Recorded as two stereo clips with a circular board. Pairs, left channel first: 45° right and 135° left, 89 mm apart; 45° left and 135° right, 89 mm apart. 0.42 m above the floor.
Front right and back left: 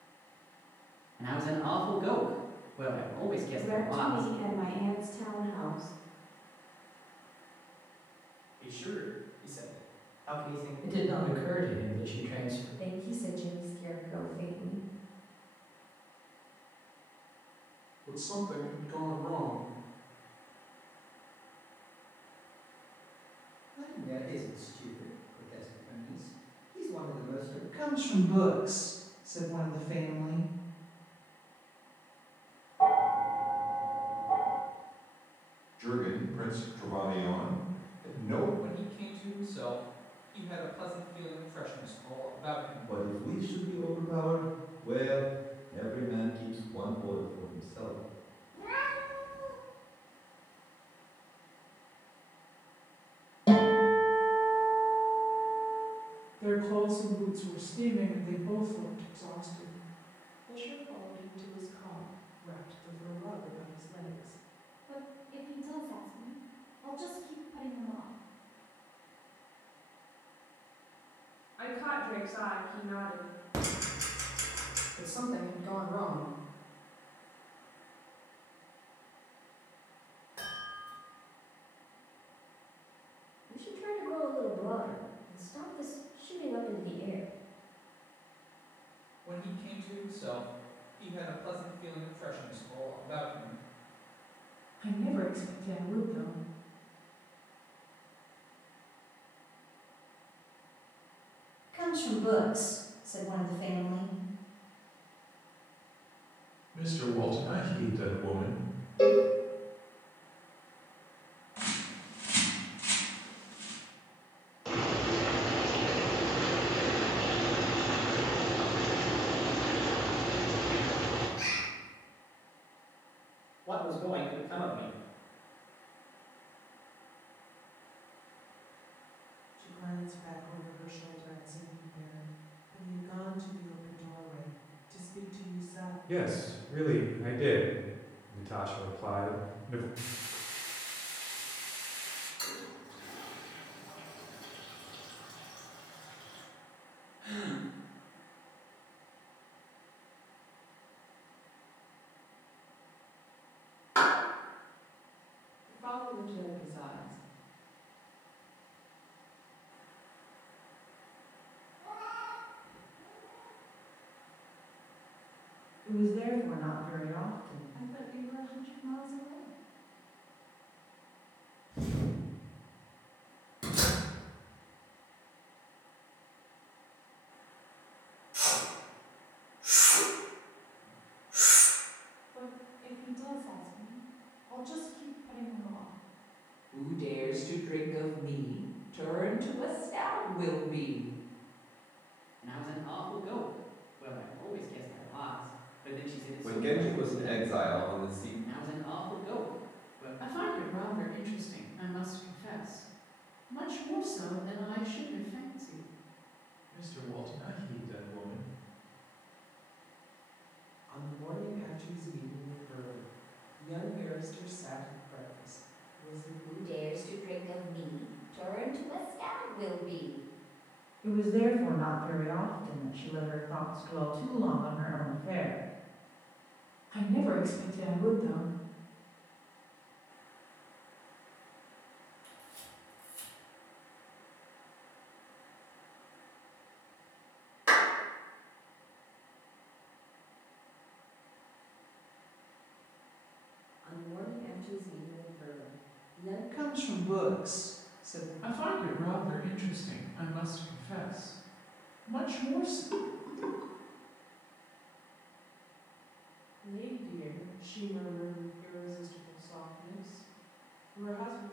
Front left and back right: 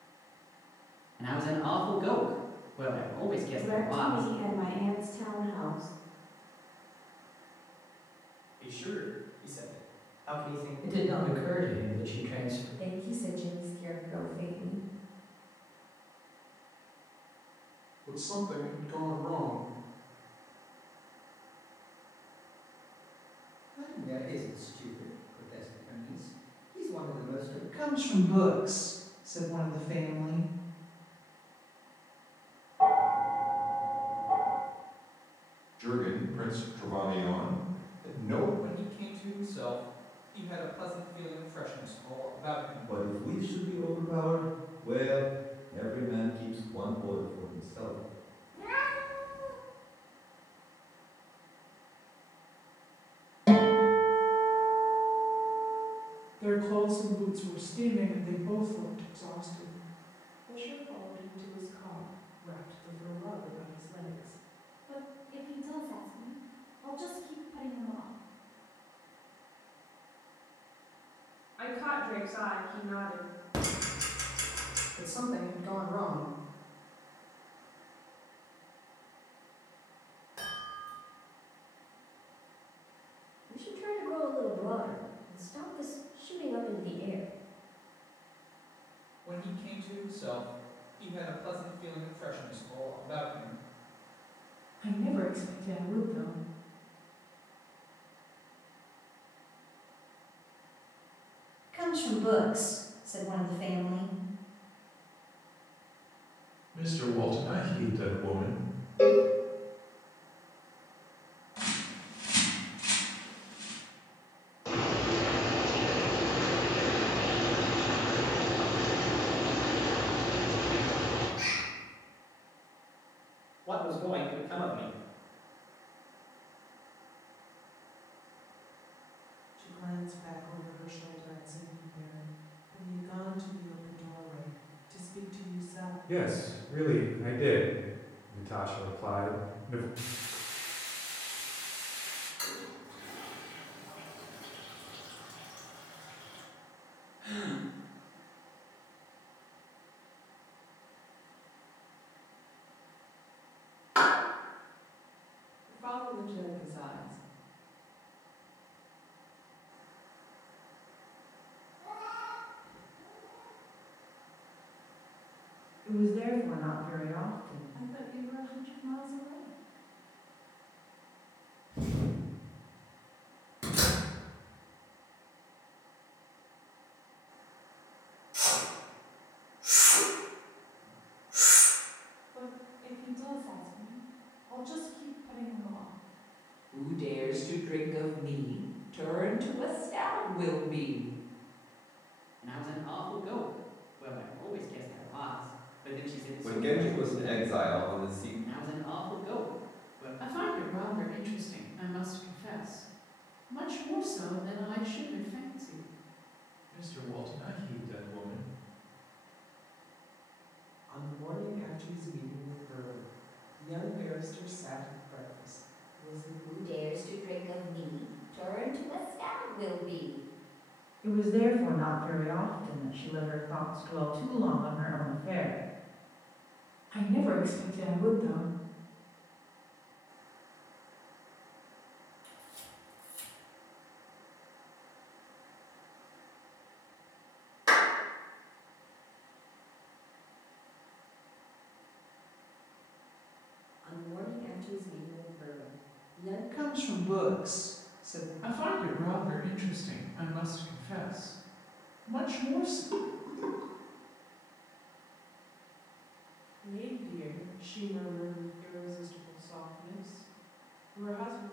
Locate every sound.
1.2 s a man speaking: 125° left, 1.0 m
3.6 s a woman speaking: 110° right, 1.2 m
8.6 s a man speaking: 165° right, 1.9 m
10.8 s a man speaking: 160° right, 1.9 m
12.8 s a woman speaking: 85° right, 1.2 m
18.1 s a woman speaking: 160° left, 1.5 m
23.8 s a man speaking: 105° left, 1.5 m
27.7 s a woman speaking: 155° left, 1.1 m
32.8 s a bell: 90° right, 1.8 m
35.8 s a man speaking: 170° right, 1.8 m
38.6 s a man speaking: 65° left, 1.1 m
42.9 s a man speaking: 105° right, 1.8 m
48.5 s a cat meowing: 35° right, 0.7 m
53.5 s a guitar: 45° right, 0.9 m
56.4 s a woman speaking: 125° left, 1.2 m
60.5 s a woman speaking: 135° right, 1.0 m
64.9 s a woman speaking: straight behind, 0.8 m
71.6 s a woman speaking: 20° right, 1.3 m
73.5 s ticking: 175° right, 0.6 m
75.0 s a woman speaking: 85° right, 1.6 m
80.4 s a chime: 170° right, 1.1 m
83.5 s a woman speaking: 95° right, 1.1 m
89.2 s a man speaking: 165° left, 1.0 m
94.8 s a woman speaking: straight behind, 2.0 m
101.7 s a woman speaking: 60° right, 1.7 m
106.7 s a man speaking: 175° left, 1.6 m
109.0 s a cowbell: 20° right, 0.5 m
111.6 s a bird: 15° left, 0.7 m
114.7 s boiling: 40° left, 0.9 m
121.4 s a bird: 100° right, 0.8 m
123.7 s a man speaking: 50° right, 0.9 m
129.6 s a woman speaking: 140° left, 1.3 m
136.1 s a man speaking: 60° left, 0.9 m
140.0 s frying: 175° left, 1.4 m
142.4 s a toilet flushing: 65° right, 1.3 m
147.2 s a gasp: straight behind, 0.6 m
153.9 s a clap: 80° right, 1.2 m
155.7 s a woman speaking: 165° right, 1.4 m
161.8 s a cat meowing: 125° right, 1.6 m
165.8 s a woman speaking: 145° right, 1.2 m
167.7 s a woman speaking: 155° right, 1.1 m
171.7 s a thud: 130° right, 0.9 m
173.6 s a door slam: 170° left, 1.7 m
178.3 s a whoosh: 160° right, 1.1 m
182.3 s a woman speaking: 140° right, 1.9 m
186.7 s a woman speaking: 50° right, 1.2 m
192.4 s a man speaking: 20° right, 0.7 m
196.4 s a man speaking: 165° left, 0.8 m
198.4 s a man speaking: 5° left, 0.7 m
200.2 s a woman speaking: 40° right, 0.8 m
206.7 s a man speaking: 140° left, 1.1 m
210.9 s a woman speaking: 135° right, 1.5 m
216.4 s a woman speaking: 70° left, 1.2 m
221.0 s a woman speaking: 45° right, 1.6 m
226.9 s a woman speaking: 20° right, 1.1 m
232.2 s a camera shutter: 100° right, 1.0 m
237.7 s a clap: 160° right, 1.6 m
243.8 s a woman speaking: 125° left, 0.8 m
246.5 s a woman speaking: 175° left, 0.8 m
248.4 s a woman speaking: 105° right, 2.0 m
252.9 s a rattle: 140° right, 0.5 m
256.6 s a woman speaking: 35° right, 1.1 m